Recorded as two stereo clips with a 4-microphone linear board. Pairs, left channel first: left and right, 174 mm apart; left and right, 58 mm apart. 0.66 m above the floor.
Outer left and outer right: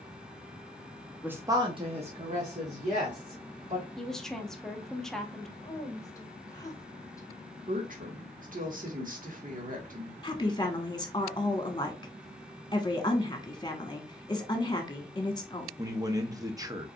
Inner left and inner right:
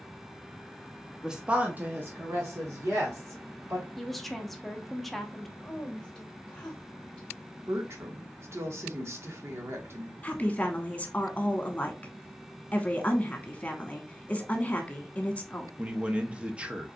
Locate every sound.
1.2 s a woman speaking: 10° right (ahead or behind), 0.9 m; by 3.9 s 45° right (ahead or behind), 2.5 m
4.0 s a woman speaking: 5° left (ahead or behind), 0.8 m
5.6 s a woman speaking: 20° left (ahead or behind), 2 m
7.7 s a woman speaking: 50° right (ahead or behind), 1.5 m
10.2 s a woman speaking: 25° left (ahead or behind), 1.2 m
15.8 s a man speaking: 20° right (ahead or behind), 0.7 m